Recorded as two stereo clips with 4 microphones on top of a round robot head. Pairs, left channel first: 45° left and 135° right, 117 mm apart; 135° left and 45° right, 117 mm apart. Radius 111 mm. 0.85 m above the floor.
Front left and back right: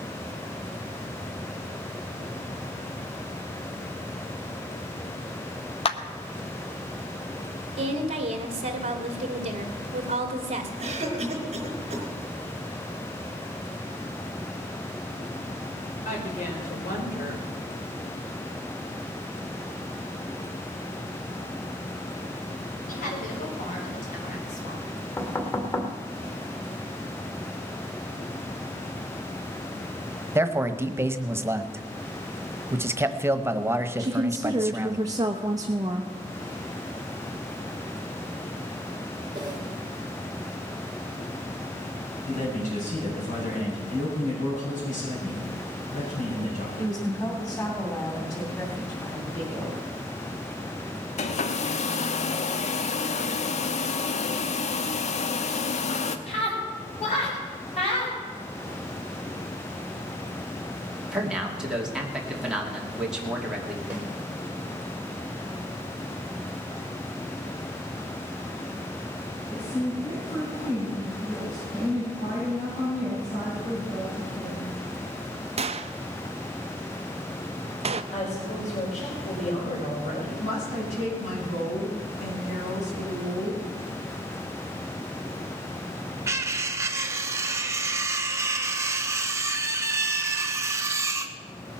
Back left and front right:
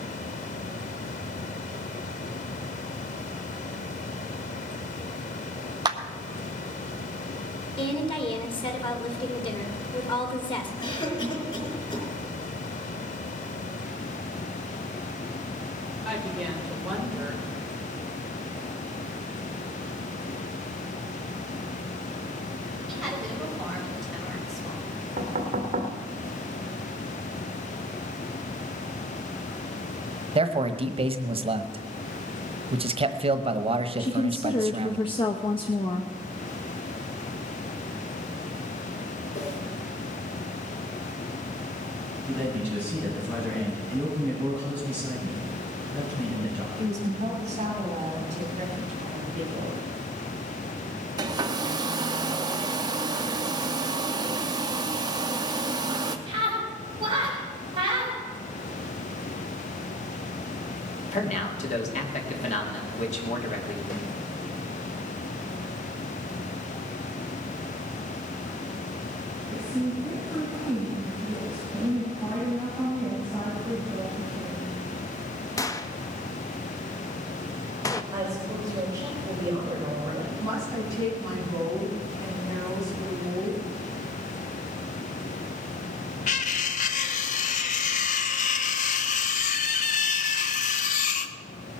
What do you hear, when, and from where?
5.8 s a clap: 10° left, 1.2 m
7.8 s a woman speaking: 175° right, 2 m
10.8 s a cough: 175° right, 4 m
16.1 s a woman speaking: 45° left, 4.5 m
22.9 s a woman speaking: 45° left, 4.5 m
25.2 s knocking: 20° right, 1.9 m
30.4 s a man speaking: 70° right, 1.2 m
34.0 s a woman speaking: 170° left, 1.1 m
39.3 s a whoosh: 170° left, 4 m
42.3 s a man speaking: 60° left, 7 m
46.8 s a woman speaking: 20° right, 3 m
51.2 s a hair dryer: 15° left, 0.9 m
56.3 s a scream: 5° left, 4.5 m
61.1 s a man speaking: 140° left, 2.5 m
63.9 s a snare drum: 140° left, 4.5 m
69.5 s a woman speaking: 65° left, 8.5 m
75.6 s a gunshot: 165° right, 0.7 m
78.1 s a woman speaking: 20° left, 4.5 m
80.4 s a woman speaking: 75° left, 7 m
86.3 s cutlery clinking: 155° left, 0.6 m